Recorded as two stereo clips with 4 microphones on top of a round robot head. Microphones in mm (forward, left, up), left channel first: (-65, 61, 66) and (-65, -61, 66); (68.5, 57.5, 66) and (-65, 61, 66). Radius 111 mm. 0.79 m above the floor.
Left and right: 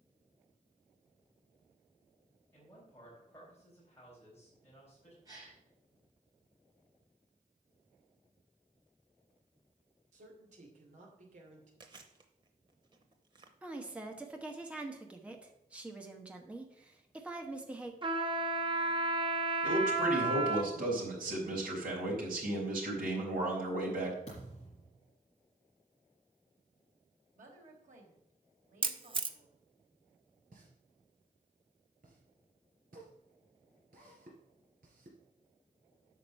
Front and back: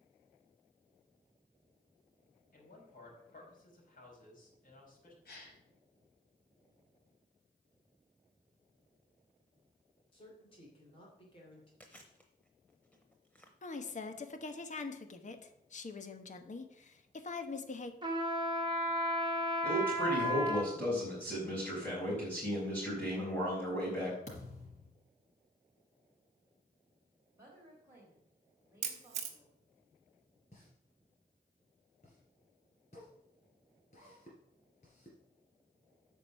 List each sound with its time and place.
2.5 s a man speaking: 15° left, 5 m
5.2 s a gasp: 20° right, 3.5 m
10.1 s a man speaking: 60° right, 2.5 m
11.8 s chewing: 75° right, 0.6 m
13.6 s a woman speaking: 10° right, 1.2 m
18.0 s a trumpet: 130° right, 1.4 m
19.6 s a man speaking: 80° right, 4.5 m
24.3 s a thud: 30° left, 4.5 m
27.4 s a woman speaking: 105° right, 3.5 m
28.8 s a camera shutter: 140° right, 1.0 m
30.5 s a pop: 55° right, 2.5 m